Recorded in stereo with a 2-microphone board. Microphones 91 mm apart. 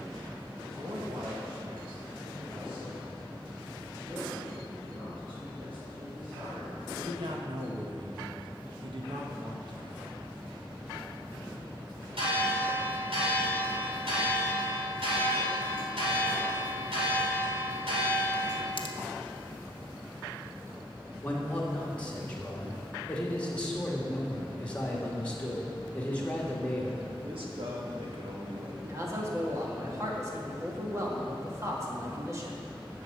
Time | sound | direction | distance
0.7 | a man speaking | 65° right (ahead or behind) | 1.5 m
7.0 | a man speaking | 60° right (ahead or behind) | 1.5 m
12.1 | a bell | 80° right | 2.5 m
18.8 | a pop | 65° left (ahead or behind) | 0.9 m
21.2 | a man speaking | 15° left (ahead or behind) | 2.0 m
27.2 | a man speaking | 70° right (ahead or behind) | 1.9 m
28.8 | a man speaking | 35° right (ahead or behind) | 1.8 m